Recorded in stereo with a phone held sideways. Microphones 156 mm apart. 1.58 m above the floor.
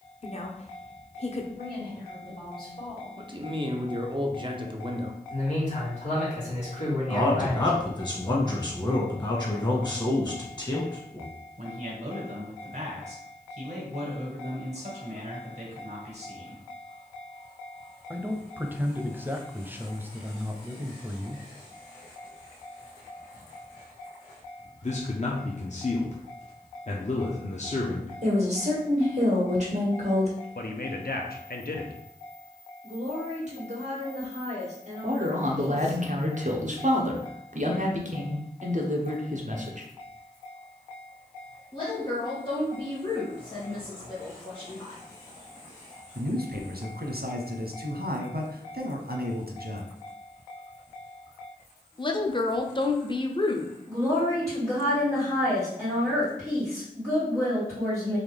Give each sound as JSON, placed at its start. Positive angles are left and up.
{"t": 0.2, "sound": "a woman speaking", "side_deg": 45, "distance_m": 0.8}
{"t": 1.6, "sound": "a woman speaking", "side_deg": 70, "distance_m": 2.5}
{"t": 3.2, "sound": "a man speaking", "side_deg": -30, "distance_m": 0.6}
{"t": 5.3, "sound": "a man speaking", "side_deg": 50, "distance_m": 2.0}
{"t": 7.1, "sound": "a man speaking", "side_deg": 25, "distance_m": 1.3}
{"t": 11.6, "sound": "a man speaking", "side_deg": -45, "distance_m": 1.8}
{"t": 18.1, "sound": "a man speaking", "side_deg": -15, "distance_m": 0.6}
{"t": 24.8, "sound": "a man speaking", "side_deg": 50, "distance_m": 0.6}
{"t": 28.2, "sound": "a woman speaking", "side_deg": -45, "distance_m": 1.6}
{"t": 30.6, "sound": "a man speaking", "side_deg": 75, "distance_m": 0.7}
{"t": 32.8, "sound": "a woman speaking", "side_deg": -45, "distance_m": 1.6}
{"t": 35.0, "sound": "a man speaking", "side_deg": -50, "distance_m": 0.9}
{"t": 41.7, "sound": "a woman speaking", "side_deg": 25, "distance_m": 1.1}
{"t": 46.1, "sound": "a man speaking", "side_deg": -80, "distance_m": 0.7}
{"t": 52.0, "sound": "a woman speaking", "side_deg": 30, "distance_m": 0.6}
{"t": 53.9, "sound": "a woman speaking", "side_deg": 0, "distance_m": 2.5}